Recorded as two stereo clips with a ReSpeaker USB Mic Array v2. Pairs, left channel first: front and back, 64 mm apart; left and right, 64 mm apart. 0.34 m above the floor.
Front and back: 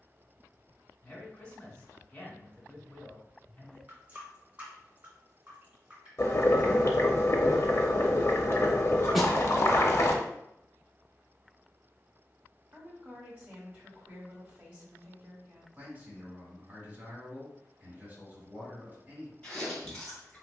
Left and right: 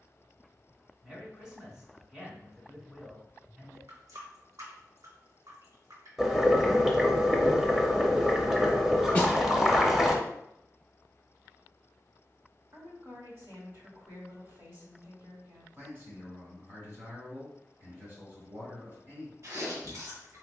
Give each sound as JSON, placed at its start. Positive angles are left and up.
{"t": 1.0, "sound": "a man speaking", "azimuth_deg": -35, "distance_m": 1.6}
{"t": 3.9, "sound": "a running tap", "azimuth_deg": -110, "distance_m": 2.0}
{"t": 6.2, "sound": "boiling", "azimuth_deg": -15, "distance_m": 0.7}
{"t": 9.2, "sound": "a snare drum", "azimuth_deg": 90, "distance_m": 0.8}
{"t": 12.7, "sound": "a woman speaking", "azimuth_deg": -115, "distance_m": 1.8}
{"t": 15.7, "sound": "a man speaking", "azimuth_deg": -125, "distance_m": 1.9}
{"t": 19.4, "sound": "chewing", "azimuth_deg": -70, "distance_m": 1.9}